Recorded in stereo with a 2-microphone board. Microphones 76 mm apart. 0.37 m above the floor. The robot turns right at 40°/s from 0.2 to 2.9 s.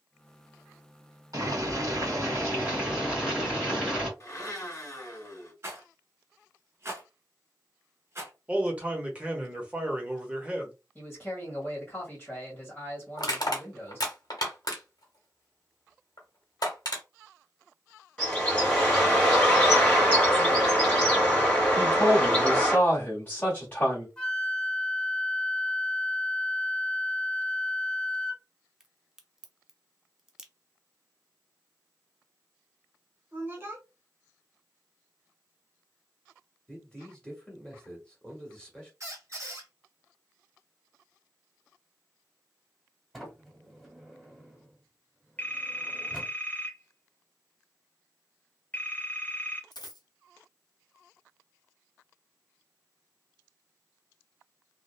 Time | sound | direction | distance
1.3 | boiling | 80° right | 1.8 m
4.2 | a blender | 40° left (ahead or behind) | 1.8 m
5.6 | a rattle | 35° right (ahead or behind) | 1.0 m
8.5 | a man speaking | 20° right (ahead or behind) | 0.8 m
10.9 | a man speaking | 15° left (ahead or behind) | 1.6 m
13.2 | crushing | 60° left (ahead or behind) | 1.0 m
18.2 | a bird | 15° left (ahead or behind) | 1.9 m
21.8 | a man speaking | 25° left (ahead or behind) | 1.2 m
24.2 | a flute | 10° left (ahead or behind) | 0.7 m
28.8 | a crack | 5° right (ahead or behind) | 0.6 m
33.3 | a woman speaking | 30° right (ahead or behind) | 1.0 m
36.7 | a man speaking | 10° left (ahead or behind) | 1.2 m
39.0 | a squeak | 45° right (ahead or behind) | 1.4 m
43.1 | a sliding door | centre (ahead or behind) | 1.1 m
45.4 | a phone ringing | 20° left (ahead or behind) | 0.7 m
49.7 | a dropped coin | 70° left (ahead or behind) | 0.9 m